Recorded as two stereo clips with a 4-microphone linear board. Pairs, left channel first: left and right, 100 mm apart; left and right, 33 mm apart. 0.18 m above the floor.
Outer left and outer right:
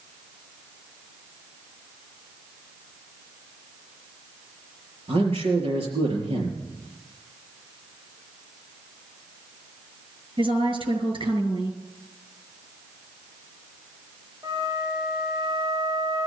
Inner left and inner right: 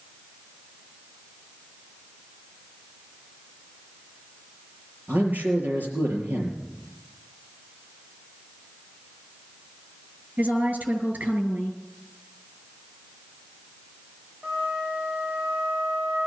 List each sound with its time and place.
5.1 s a man speaking: 70° right (ahead or behind), 5 m
10.4 s a woman speaking: 60° right (ahead or behind), 2 m
14.4 s a flute: 45° right (ahead or behind), 8.5 m